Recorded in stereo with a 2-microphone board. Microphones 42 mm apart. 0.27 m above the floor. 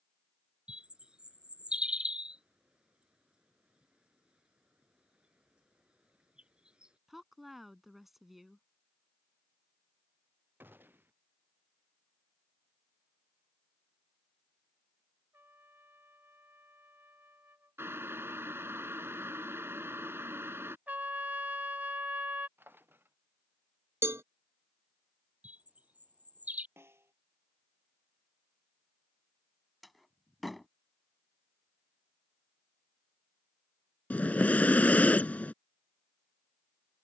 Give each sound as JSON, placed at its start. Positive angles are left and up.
{"t": 0.7, "sound": "a bird", "side_deg": -25}
{"t": 7.1, "sound": "a woman speaking", "side_deg": -5}
{"t": 10.6, "sound": "a gunshot", "side_deg": -55}
{"t": 15.3, "sound": "a trumpet", "side_deg": -60}
{"t": 17.8, "sound": "boiling", "side_deg": -70}
{"t": 20.9, "sound": "a trumpet", "side_deg": -45}
{"t": 22.6, "sound": "a drawer", "side_deg": -55}
{"t": 24.0, "sound": "a cowbell", "side_deg": -85}
{"t": 25.4, "sound": "a bird", "side_deg": -35}
{"t": 26.8, "sound": "a snare drum", "side_deg": -75}
{"t": 29.8, "sound": "a door slam", "side_deg": 0}
{"t": 34.1, "sound": "breathing", "side_deg": 40}